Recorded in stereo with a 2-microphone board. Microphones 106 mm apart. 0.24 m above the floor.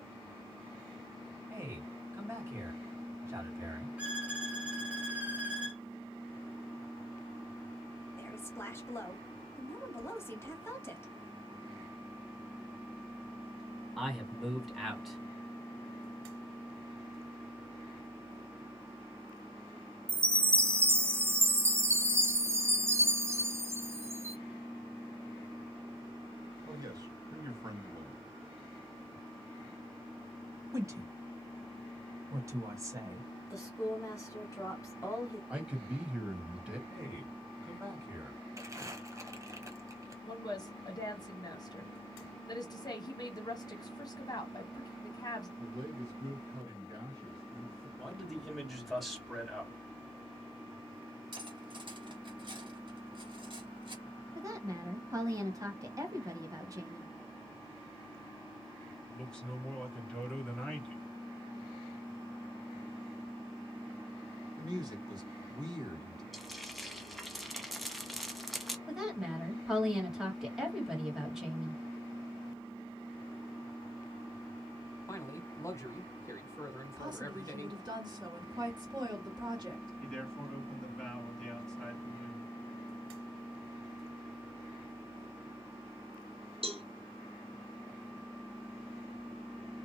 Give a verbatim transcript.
Hey, come back here, shouted Perry. There was splash below, but no one below seemed to have felt it. I have moved out. Oh yes, bring your friend along. Quinty, what do I say? The schoolmaster drops all his... I could be here in a day. Hey, come back here. One was a dancing master. That is to say, he made the rustics frisk about by pricking the calves. The blade was good cutting gashes. Why did the image thus spread out? For that matter, Pollyanna talked to everybody about Jane. Looks no more like a dodo than I do. The music was weird. For that matter, Pollyanna talked to everybody about Jamie. Finally, luxury, carried further and further every day. Possibly he would have done so and quite spoiled the project. He therefore opened the valve of the outside balloon.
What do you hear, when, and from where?
1.5 s a man speaking: 25° right (ahead or behind), 1.6 m
4.0 s a violin: 10° right (ahead or behind), 1.3 m
8.2 s a woman speaking: 25° left (ahead or behind), 1.0 m
14.0 s a man speaking: centre (ahead or behind), 1.6 m
20.1 s a chime: 25° right (ahead or behind), 0.6 m
26.6 s a man speaking: 35° right (ahead or behind), 1.2 m
30.7 s a woman speaking: 30° right (ahead or behind), 1.2 m
33.5 s a woman speaking: 30° left (ahead or behind), 1.3 m
35.5 s a man speaking: 10° right (ahead or behind), 1.3 m
36.9 s a man speaking: 15° right (ahead or behind), 1.6 m
38.6 s crumpling: 30° right (ahead or behind), 0.8 m
40.3 s a woman speaking: 40° left (ahead or behind), 1.2 m
45.6 s a man speaking: 30° right (ahead or behind), 1.1 m
48.0 s a man speaking: centre (ahead or behind), 1.8 m
51.3 s cutlery clinking: 50° right (ahead or behind), 1.0 m
54.4 s a woman speaking: 35° right (ahead or behind), 1.1 m
59.1 s a man speaking: 10° left (ahead or behind), 1.2 m
64.6 s a woman speaking: 45° right (ahead or behind), 1.8 m
66.3 s frying: centre (ahead or behind), 0.6 m
68.9 s a woman speaking: 5° right (ahead or behind), 1.4 m
75.1 s a man speaking: 30° left (ahead or behind), 1.1 m
77.0 s a woman speaking: 45° right (ahead or behind), 2 m
80.0 s a man speaking: 10° left (ahead or behind), 1.8 m
86.6 s a cowbell: 65° right (ahead or behind), 0.8 m